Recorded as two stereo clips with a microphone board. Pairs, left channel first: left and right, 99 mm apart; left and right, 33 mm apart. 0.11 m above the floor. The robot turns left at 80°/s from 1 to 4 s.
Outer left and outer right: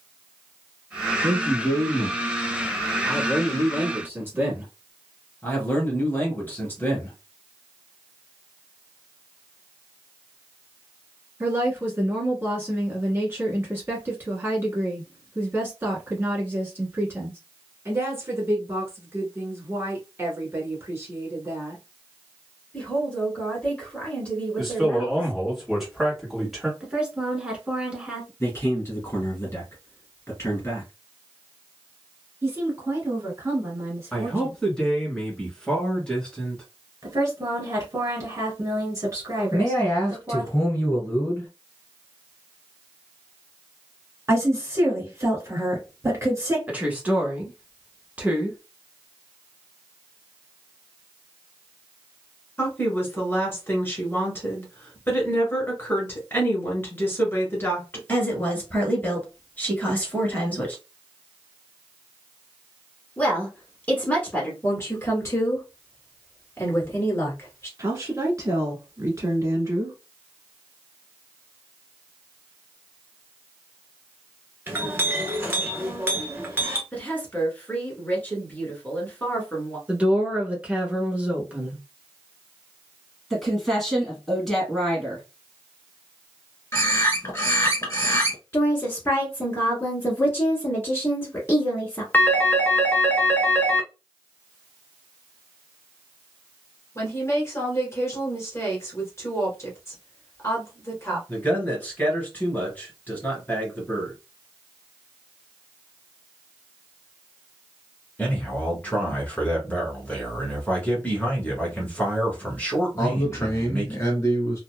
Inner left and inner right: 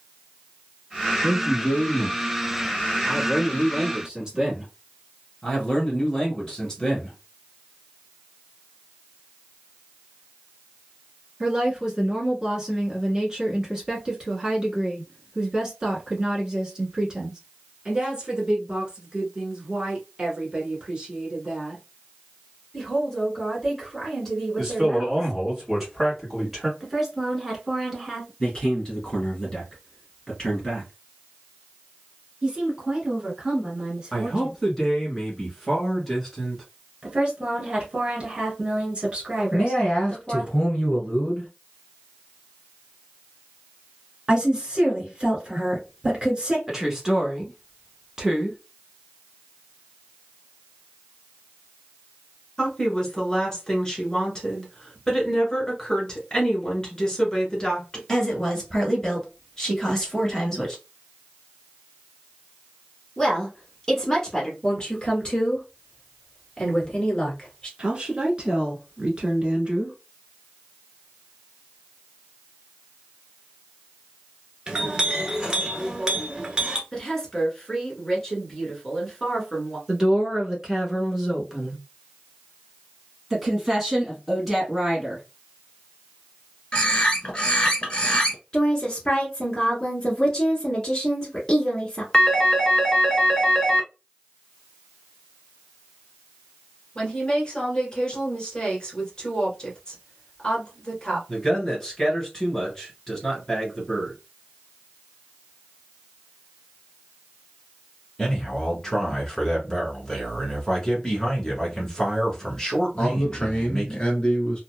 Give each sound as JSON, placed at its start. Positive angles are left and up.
{"t": 1.2, "sound": "a man speaking", "side_deg": -20, "distance_m": 1.1}
{"t": 3.0, "sound": "a man speaking", "side_deg": 0, "distance_m": 1.2}
{"t": 5.4, "sound": "a man speaking", "side_deg": 20, "distance_m": 1.3}
{"t": 11.4, "sound": "a woman speaking", "side_deg": -25, "distance_m": 1.1}
{"t": 17.9, "sound": "a woman speaking", "side_deg": -25, "distance_m": 1.2}
{"t": 22.7, "sound": "a woman speaking", "side_deg": 15, "distance_m": 1.5}
{"t": 24.6, "sound": "a man speaking", "side_deg": 0, "distance_m": 1.6}
{"t": 26.8, "sound": "a woman speaking", "side_deg": -10, "distance_m": 1.1}
{"t": 28.4, "sound": "a man speaking", "side_deg": 30, "distance_m": 2.0}
{"t": 32.4, "sound": "a woman speaking", "side_deg": -30, "distance_m": 1.5}
{"t": 34.1, "sound": "a man speaking", "side_deg": 10, "distance_m": 1.3}
{"t": 37.0, "sound": "a woman speaking", "side_deg": -35, "distance_m": 1.6}
{"t": 39.5, "sound": "a man speaking", "side_deg": 30, "distance_m": 1.6}
{"t": 44.3, "sound": "a woman speaking", "side_deg": -30, "distance_m": 1.5}
{"t": 46.7, "sound": "a woman speaking", "side_deg": -15, "distance_m": 1.1}
{"t": 52.6, "sound": "a woman speaking", "side_deg": 25, "distance_m": 1.3}
{"t": 58.1, "sound": "a woman speaking", "side_deg": 15, "distance_m": 1.3}
{"t": 63.2, "sound": "a woman speaking", "side_deg": 20, "distance_m": 1.2}
{"t": 64.6, "sound": "a woman speaking", "side_deg": 30, "distance_m": 1.3}
{"t": 67.8, "sound": "a woman speaking", "side_deg": -30, "distance_m": 1.2}
{"t": 74.7, "sound": "a clink", "side_deg": -25, "distance_m": 0.8}
{"t": 76.9, "sound": "a woman speaking", "side_deg": 20, "distance_m": 1.3}
{"t": 79.9, "sound": "a woman speaking", "side_deg": -15, "distance_m": 1.1}
{"t": 83.3, "sound": "a woman speaking", "side_deg": 5, "distance_m": 1.5}
{"t": 86.7, "sound": "a bird", "side_deg": 30, "distance_m": 1.8}
{"t": 88.5, "sound": "a woman speaking", "side_deg": 25, "distance_m": 1.1}
{"t": 92.1, "sound": "a phone ringing", "side_deg": 20, "distance_m": 0.7}
{"t": 97.0, "sound": "a woman speaking", "side_deg": 30, "distance_m": 1.4}
{"t": 101.3, "sound": "a man speaking", "side_deg": 20, "distance_m": 1.6}
{"t": 108.2, "sound": "a man speaking", "side_deg": 15, "distance_m": 1.3}
{"t": 113.0, "sound": "a man speaking", "side_deg": 30, "distance_m": 1.2}